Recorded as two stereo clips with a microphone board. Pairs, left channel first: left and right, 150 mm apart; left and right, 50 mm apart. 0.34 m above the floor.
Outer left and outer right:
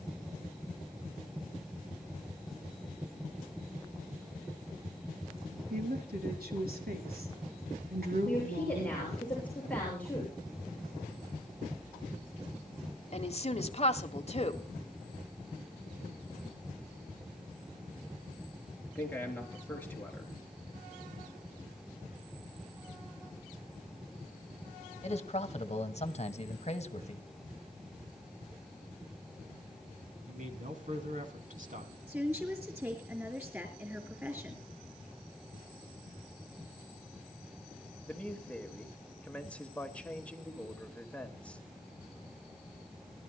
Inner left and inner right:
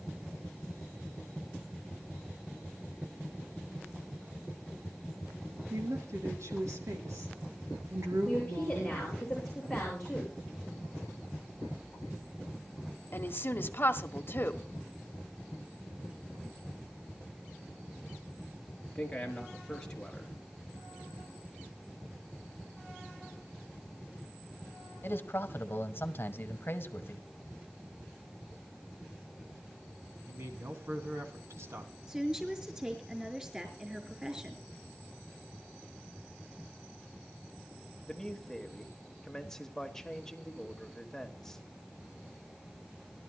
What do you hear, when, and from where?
5.7 s a woman speaking: 75° right (ahead or behind), 4 m
8.2 s a woman speaking: 10° left (ahead or behind), 7 m
13.1 s a woman speaking: 45° left (ahead or behind), 1.3 m
18.9 s a man speaking: 15° left (ahead or behind), 4.5 m
25.0 s a man speaking: 45° left (ahead or behind), 1.5 m
30.3 s a man speaking: 55° right (ahead or behind), 3 m
32.1 s a woman speaking: 15° right (ahead or behind), 5.5 m
38.1 s a man speaking: 10° left (ahead or behind), 1.6 m